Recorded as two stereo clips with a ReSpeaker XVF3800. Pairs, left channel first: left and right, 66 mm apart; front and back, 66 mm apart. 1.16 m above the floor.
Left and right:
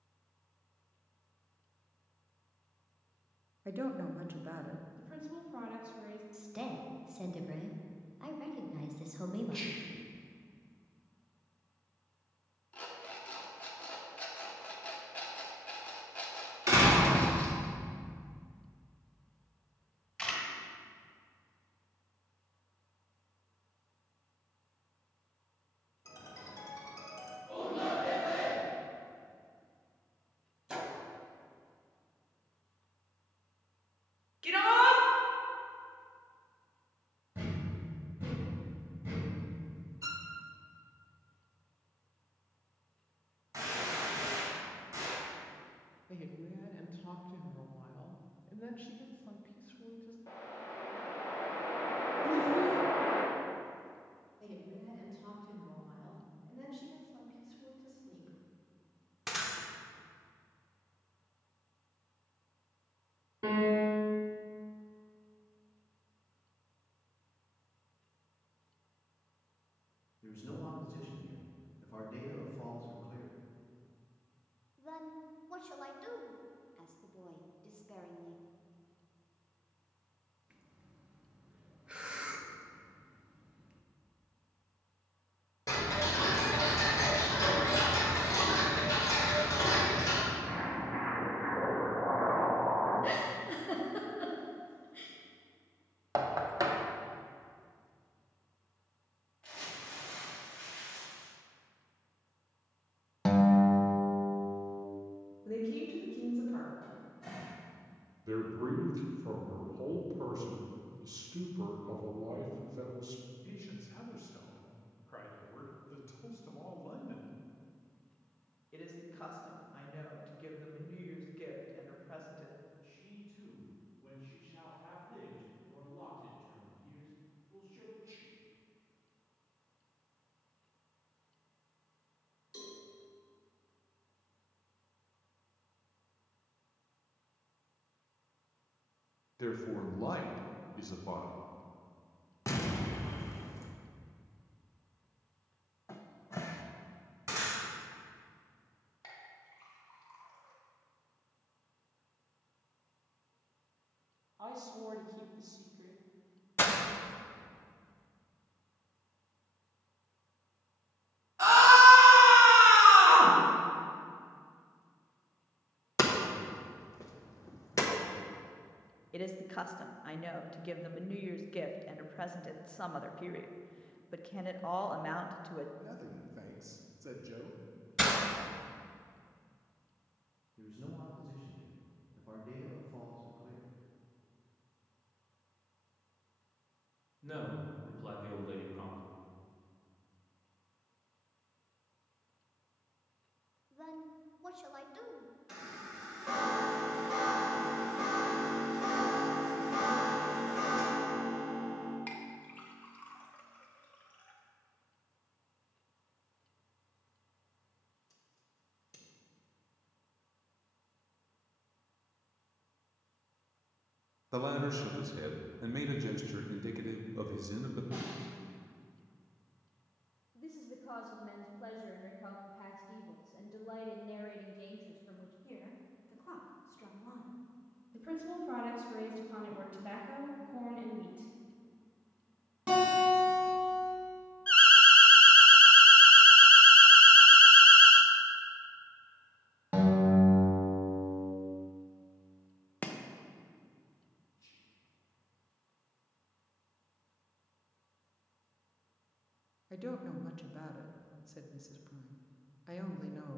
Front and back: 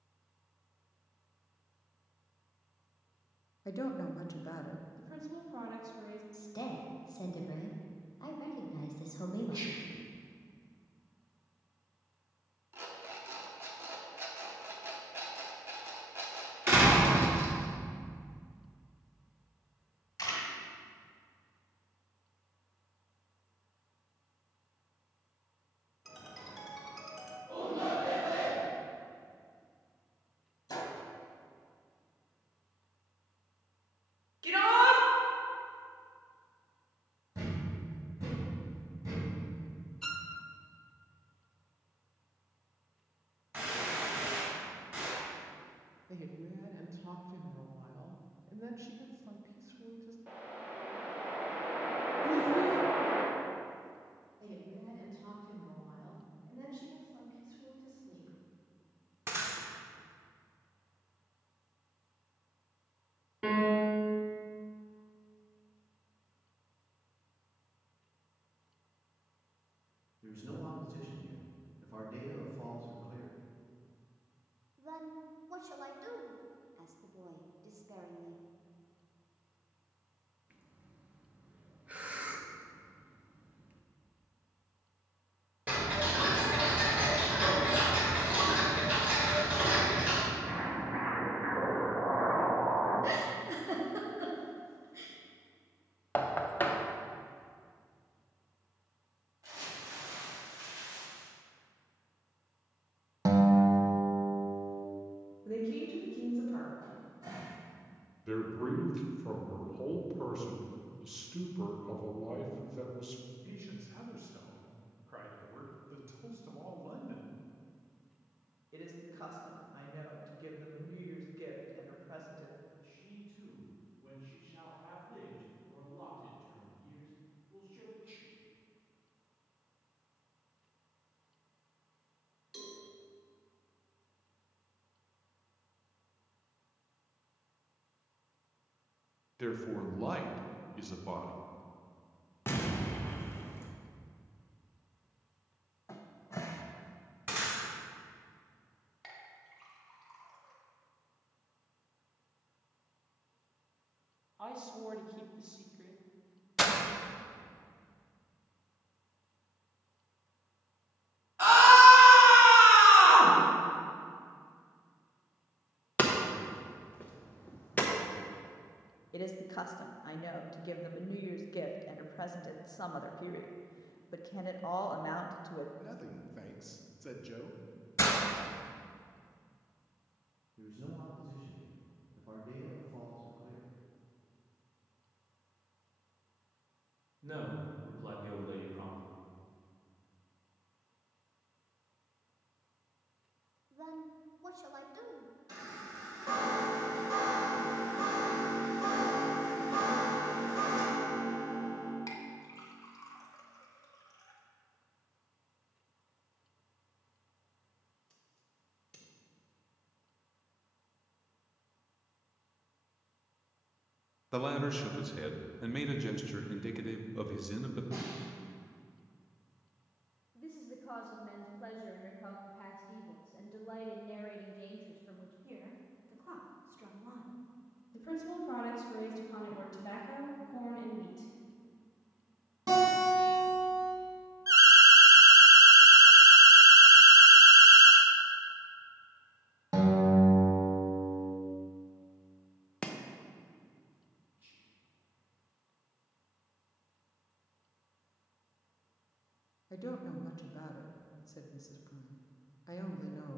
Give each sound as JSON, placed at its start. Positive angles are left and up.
{"t": 3.6, "sound": "a woman speaking", "azimuth_deg": -35, "distance_m": 0.6}
{"t": 5.0, "sound": "a woman speaking", "azimuth_deg": -160, "distance_m": 1.0}
{"t": 6.3, "sound": "a woman speaking", "azimuth_deg": -10, "distance_m": 1.0}
{"t": 9.5, "sound": "whispering", "azimuth_deg": 175, "distance_m": 1.4}
{"t": 12.7, "sound": "an alarm clock", "azimuth_deg": 145, "distance_m": 0.8}
{"t": 16.7, "sound": "a door slam", "azimuth_deg": -130, "distance_m": 1.8}
{"t": 20.2, "sound": "a camera shutter", "azimuth_deg": 15, "distance_m": 1.6}
{"t": 26.1, "sound": "a ringtone", "azimuth_deg": 90, "distance_m": 1.2}
{"t": 27.5, "sound": "a shout", "azimuth_deg": 170, "distance_m": 2.0}
{"t": 30.7, "sound": "a gunshot", "azimuth_deg": -10, "distance_m": 1.1}
{"t": 34.4, "sound": "a shout", "azimuth_deg": -165, "distance_m": 1.5}
{"t": 37.4, "sound": "a thud", "azimuth_deg": -150, "distance_m": 3.0}
{"t": 40.0, "sound": "a violin", "azimuth_deg": -80, "distance_m": 0.6}
{"t": 43.5, "sound": "a gunshot", "azimuth_deg": -120, "distance_m": 2.5}
{"t": 46.1, "sound": "a woman speaking", "azimuth_deg": 150, "distance_m": 0.8}
{"t": 50.3, "sound": "a whoosh", "azimuth_deg": 120, "distance_m": 1.3}
{"t": 52.2, "sound": "a child speaking", "azimuth_deg": -135, "distance_m": 1.0}
{"t": 54.4, "sound": "a woman speaking", "azimuth_deg": 180, "distance_m": 2.0}
{"t": 59.3, "sound": "breaking glass", "azimuth_deg": -175, "distance_m": 0.9}
{"t": 63.4, "sound": "a piano", "azimuth_deg": -105, "distance_m": 1.8}
{"t": 70.2, "sound": "a man speaking", "azimuth_deg": 135, "distance_m": 1.9}
{"t": 74.8, "sound": "a woman speaking", "azimuth_deg": 165, "distance_m": 0.8}
{"t": 80.5, "sound": "breathing", "azimuth_deg": -145, "distance_m": 0.5}
{"t": 85.7, "sound": "ticking", "azimuth_deg": 115, "distance_m": 1.7}
{"t": 90.4, "sound": "boiling", "azimuth_deg": 170, "distance_m": 2.5}
{"t": 93.0, "sound": "a giggle", "azimuth_deg": 150, "distance_m": 0.9}
{"t": 96.2, "sound": "knocking", "azimuth_deg": -65, "distance_m": 0.6}
{"t": 99.4, "sound": "crumpling", "azimuth_deg": 160, "distance_m": 2.5}
{"t": 103.2, "sound": "a guitar", "azimuth_deg": 170, "distance_m": 0.5}
{"t": 105.5, "sound": "a woman speaking", "azimuth_deg": 125, "distance_m": 2.0}
{"t": 106.8, "sound": "a cupboard door", "azimuth_deg": 170, "distance_m": 1.5}
{"t": 108.3, "sound": "a man speaking", "azimuth_deg": -95, "distance_m": 1.2}
{"t": 113.4, "sound": "a man speaking", "azimuth_deg": 135, "distance_m": 1.2}
{"t": 118.7, "sound": "a woman speaking", "azimuth_deg": 160, "distance_m": 1.2}
{"t": 122.8, "sound": "a man speaking", "azimuth_deg": 170, "distance_m": 2.5}
{"t": 128.0, "sound": "whispering", "azimuth_deg": -120, "distance_m": 2.0}
{"t": 132.5, "sound": "a cowbell", "azimuth_deg": 95, "distance_m": 2.0}
{"t": 139.4, "sound": "a man speaking", "azimuth_deg": 90, "distance_m": 0.7}
{"t": 142.5, "sound": "an explosion", "azimuth_deg": 50, "distance_m": 0.6}
{"t": 145.9, "sound": "a cupboard door", "azimuth_deg": 40, "distance_m": 0.5}
{"t": 147.3, "sound": "breaking glass", "azimuth_deg": -125, "distance_m": 1.9}
{"t": 149.0, "sound": "a clink", "azimuth_deg": 90, "distance_m": 1.8}
{"t": 154.4, "sound": "a woman speaking", "azimuth_deg": -105, "distance_m": 0.9}
{"t": 156.6, "sound": "breaking glass", "azimuth_deg": 95, "distance_m": 0.7}
{"t": 161.4, "sound": "a scream", "azimuth_deg": -130, "distance_m": 1.7}
{"t": 166.0, "sound": "hammering", "azimuth_deg": 60, "distance_m": 0.8}
{"t": 169.1, "sound": "a woman speaking", "azimuth_deg": 15, "distance_m": 0.5}
{"t": 175.8, "sound": "a man speaking", "azimuth_deg": -90, "distance_m": 0.7}
{"t": 178.0, "sound": "breaking glass", "azimuth_deg": 0, "distance_m": 1.5}
{"t": 180.6, "sound": "a man speaking", "azimuth_deg": -170, "distance_m": 0.9}
{"t": 187.2, "sound": "a man speaking", "azimuth_deg": 175, "distance_m": 1.5}
{"t": 193.7, "sound": "a woman speaking", "azimuth_deg": -175, "distance_m": 0.6}
{"t": 195.5, "sound": "a chime", "azimuth_deg": -175, "distance_m": 2.0}
{"t": 202.1, "sound": "a clink", "azimuth_deg": 25, "distance_m": 0.8}
{"t": 208.1, "sound": "scissors", "azimuth_deg": 80, "distance_m": 1.4}
{"t": 214.3, "sound": "a man speaking", "azimuth_deg": -95, "distance_m": 0.7}
{"t": 217.9, "sound": "a snare drum", "azimuth_deg": -150, "distance_m": 1.7}
{"t": 220.3, "sound": "a woman speaking", "azimuth_deg": 70, "distance_m": 0.5}
{"t": 225.4, "sound": "a woman speaking", "azimuth_deg": 130, "distance_m": 1.1}
{"t": 227.9, "sound": "a woman speaking", "azimuth_deg": -20, "distance_m": 1.0}
{"t": 232.7, "sound": "a guitar", "azimuth_deg": -160, "distance_m": 2.5}
{"t": 234.5, "sound": "an alarm", "azimuth_deg": 155, "distance_m": 0.5}
{"t": 239.7, "sound": "a guitar", "azimuth_deg": -150, "distance_m": 1.2}
{"t": 242.8, "sound": "chopping", "azimuth_deg": 55, "distance_m": 0.6}
{"t": 244.4, "sound": "whispering", "azimuth_deg": 120, "distance_m": 1.7}
{"t": 249.7, "sound": "a woman speaking", "azimuth_deg": 5, "distance_m": 0.7}